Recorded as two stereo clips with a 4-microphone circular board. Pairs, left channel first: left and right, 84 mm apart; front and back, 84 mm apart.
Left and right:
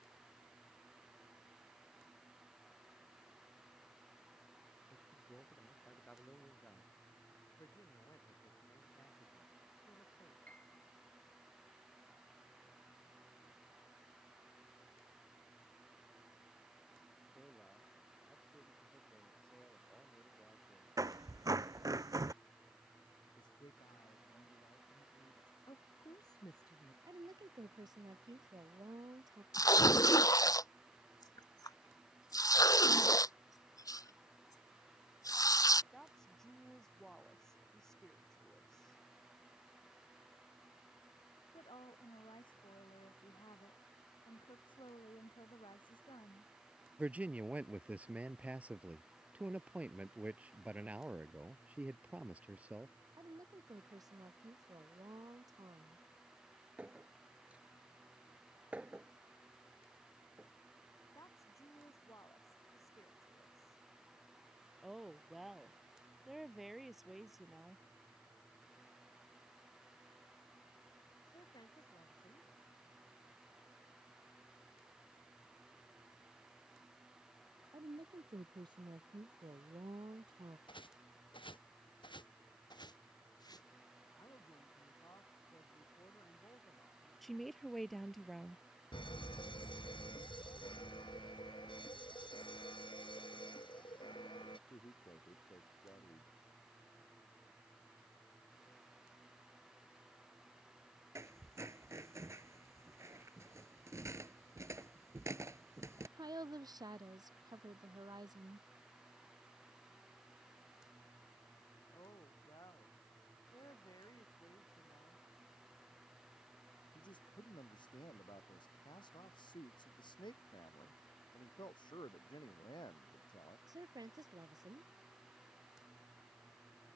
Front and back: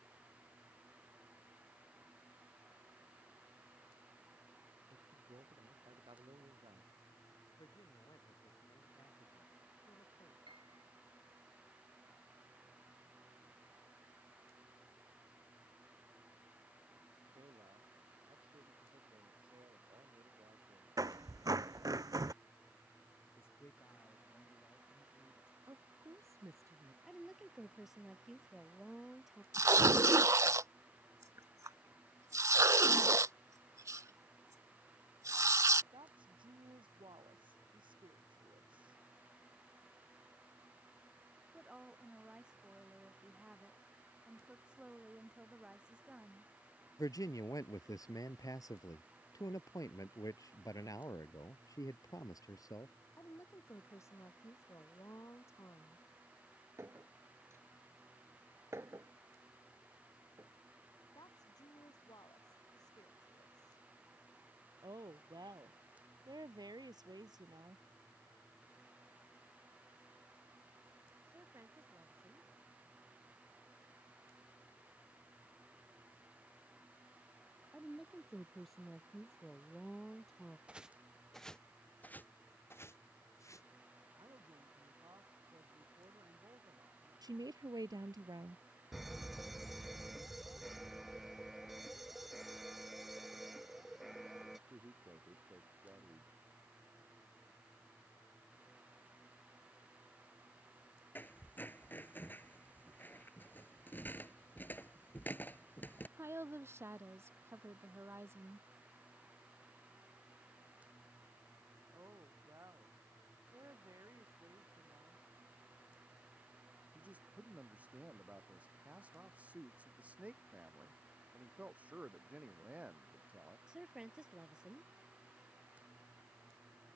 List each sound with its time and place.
4.9 s a man speaking: 165° left
7.6 s a man speaking: 40° left
10.5 s a piano: 160° left
17.3 s a man speaking: 170° left
21.0 s a squeak: 135° right
23.4 s a man speaking: 60° left
25.7 s a woman speaking: 130° left
27.1 s a woman speaking: 95° right
29.5 s tearing paper: 130° left
35.9 s a woman speaking: 175° left
41.5 s a woman speaking: 100° left
47.0 s a man speaking: 20° right
53.2 s a woman speaking: 55° right
56.8 s a clink: 155° right
61.1 s a woman speaking: 40° left
64.8 s a woman speaking: straight behind
71.3 s a woman speaking: 120° left
77.7 s a woman speaking: 90° right
80.7 s footsteps: 105° left; by 83.7 s 50° left
84.2 s a man speaking: 140° left
87.2 s a woman speaking: 175° left
88.9 s a fire alarm: 90° left
94.7 s a man speaking: 125° left
101.2 s a squeak: 55° right
106.2 s a woman speaking: 120° right
111.9 s a woman speaking: 130° left
117.0 s a man speaking: 105° left
123.7 s a woman speaking: 105° right